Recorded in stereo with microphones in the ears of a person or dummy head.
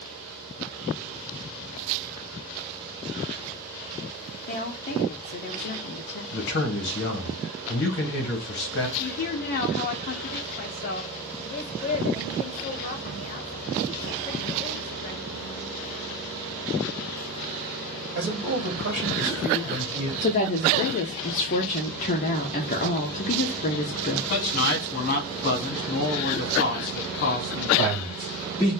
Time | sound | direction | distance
4.5 | a woman speaking | 30° left (ahead or behind) | 0.5 m
6.3 | a man speaking | 55° left (ahead or behind) | 1.1 m
9.0 | a woman speaking | 50° left (ahead or behind) | 0.8 m
11.4 | a woman speaking | 40° left (ahead or behind) | 0.7 m
18.1 | a man speaking | 70° right (ahead or behind) | 1.6 m
20.2 | a woman speaking | 25° left (ahead or behind) | 0.5 m
24.3 | a man speaking | 50° left (ahead or behind) | 0.9 m
27.8 | a man speaking | 5° left (ahead or behind) | 1.0 m